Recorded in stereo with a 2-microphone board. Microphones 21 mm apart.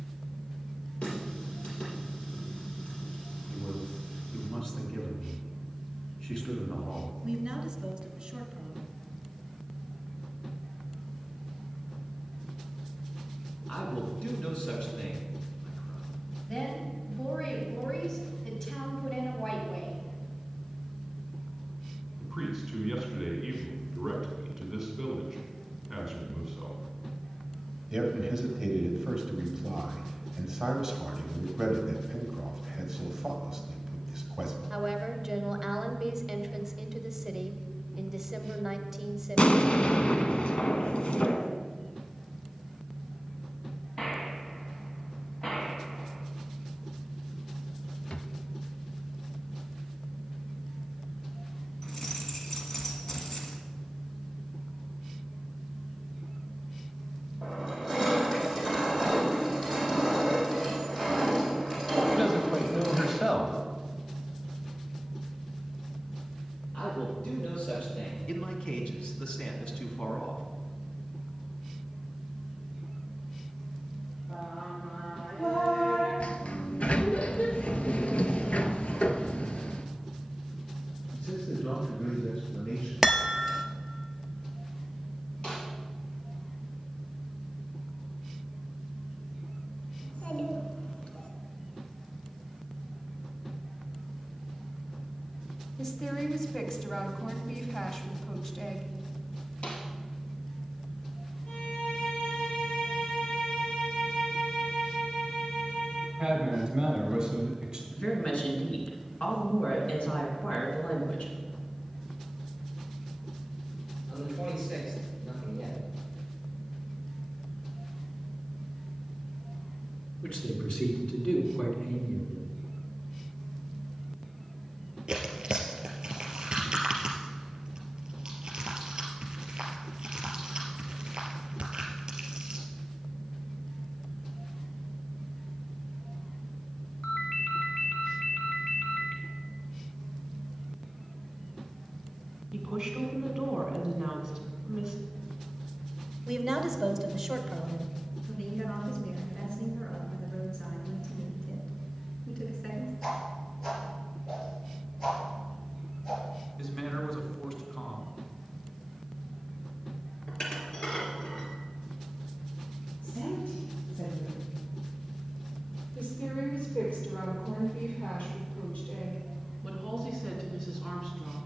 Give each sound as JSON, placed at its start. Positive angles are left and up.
{"t": 1.0, "sound": "a running tap", "side_deg": 60, "distance_m": 4.5}
{"t": 3.5, "sound": "a man speaking", "side_deg": 30, "distance_m": 3.0}
{"t": 7.2, "sound": "a woman speaking", "side_deg": -35, "distance_m": 1.6}
{"t": 13.7, "sound": "a man speaking", "side_deg": 60, "distance_m": 3.0}
{"t": 16.5, "sound": "a woman speaking", "side_deg": 25, "distance_m": 1.8}
{"t": 22.2, "sound": "a man speaking", "side_deg": -10, "distance_m": 2.0}
{"t": 27.9, "sound": "a man speaking", "side_deg": -15, "distance_m": 1.8}
{"t": 34.7, "sound": "a woman speaking", "side_deg": -15, "distance_m": 1.0}
{"t": 39.4, "sound": "an explosion", "side_deg": 60, "distance_m": 0.8}
{"t": 44.0, "sound": "a gunshot", "side_deg": 30, "distance_m": 2.0}
{"t": 48.1, "sound": "a drawer", "side_deg": 55, "distance_m": 0.6}
{"t": 51.8, "sound": "keys jangling", "side_deg": 30, "distance_m": 1.7}
{"t": 57.4, "sound": "crushing", "side_deg": 15, "distance_m": 4.5}
{"t": 62.1, "sound": "a man speaking", "side_deg": 5, "distance_m": 1.0}
{"t": 66.7, "sound": "a man speaking", "side_deg": 60, "distance_m": 5.5}
{"t": 68.3, "sound": "a man speaking", "side_deg": 55, "distance_m": 2.0}
{"t": 74.3, "sound": "singing", "side_deg": 70, "distance_m": 5.0}
{"t": 76.2, "sound": "a sliding door", "side_deg": 80, "distance_m": 0.8}
{"t": 81.1, "sound": "a man speaking", "side_deg": 70, "distance_m": 4.0}
{"t": 83.0, "sound": "a chime", "side_deg": -5, "distance_m": 0.9}
{"t": 85.4, "sound": "a snare drum", "side_deg": 45, "distance_m": 6.0}
{"t": 90.0, "sound": "a child speaking", "side_deg": 55, "distance_m": 1.8}
{"t": 95.8, "sound": "a woman speaking", "side_deg": 25, "distance_m": 1.4}
{"t": 99.6, "sound": "a snare drum", "side_deg": 75, "distance_m": 3.0}
{"t": 101.5, "sound": "a violin", "side_deg": 70, "distance_m": 5.5}
{"t": 106.2, "sound": "a man speaking", "side_deg": -15, "distance_m": 2.0}
{"t": 107.9, "sound": "a woman speaking", "side_deg": 60, "distance_m": 3.0}
{"t": 114.1, "sound": "a man speaking", "side_deg": 0, "distance_m": 4.5}
{"t": 120.2, "sound": "a man speaking", "side_deg": 55, "distance_m": 3.0}
{"t": 125.1, "sound": "tearing paper", "side_deg": -35, "distance_m": 2.5}
{"t": 131.6, "sound": "a thud", "side_deg": -70, "distance_m": 0.7}
{"t": 137.0, "sound": "a ringtone", "side_deg": 55, "distance_m": 1.7}
{"t": 142.5, "sound": "a woman speaking", "side_deg": -10, "distance_m": 2.5}
{"t": 146.3, "sound": "a woman speaking", "side_deg": -5, "distance_m": 1.2}
{"t": 148.3, "sound": "a woman speaking", "side_deg": 35, "distance_m": 3.5}
{"t": 153.0, "sound": "a whoosh", "side_deg": 25, "distance_m": 5.0}
{"t": 156.6, "sound": "a man speaking", "side_deg": 20, "distance_m": 2.5}
{"t": 160.3, "sound": "dishes clattering", "side_deg": 50, "distance_m": 2.5}
{"t": 163.0, "sound": "a woman speaking", "side_deg": 75, "distance_m": 3.0}
{"t": 165.9, "sound": "a woman speaking", "side_deg": 80, "distance_m": 5.0}
{"t": 169.6, "sound": "a woman speaking", "side_deg": 25, "distance_m": 3.5}